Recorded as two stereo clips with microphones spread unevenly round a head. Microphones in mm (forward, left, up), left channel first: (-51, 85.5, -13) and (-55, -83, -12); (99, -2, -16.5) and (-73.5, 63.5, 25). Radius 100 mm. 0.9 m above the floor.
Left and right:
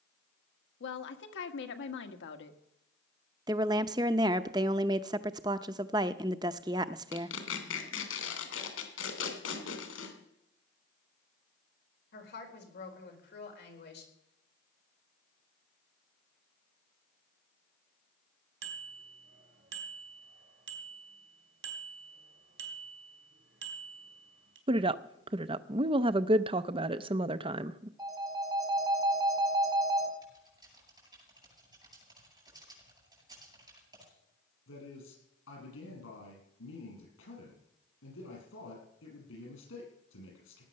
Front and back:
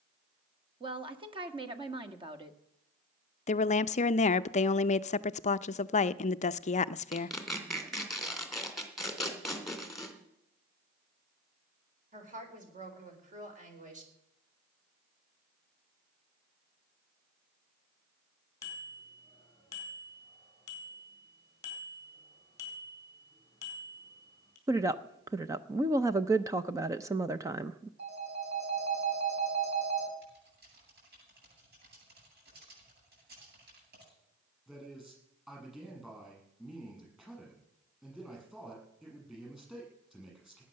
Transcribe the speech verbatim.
Well, I think I've made up my mind about it. There were lamps here and there, but they only made separate splotches of light in the dusky atmosphere. Her heart was broken with cruel anguish. Put it up, put it up. We will have a good talk about it some other time. That is, I began by meaning to cut him, and then I thought it would be a mistake to make a sketch.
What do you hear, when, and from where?
0.8 s a woman speaking: 95° left, 1.5 m
3.5 s a woman speaking: 25° right, 0.5 m
7.1 s tearing paper: 70° left, 3 m
12.1 s a woman speaking: 110° left, 4 m
18.6 s a bicycle bell: 95° right, 3 m
24.7 s a woman speaking: 115° right, 0.5 m
28.0 s a phone ringing: 160° right, 4 m
30.2 s typing on a keyboard: 160° right, 9.5 m
34.7 s a man speaking: 75° left, 7.5 m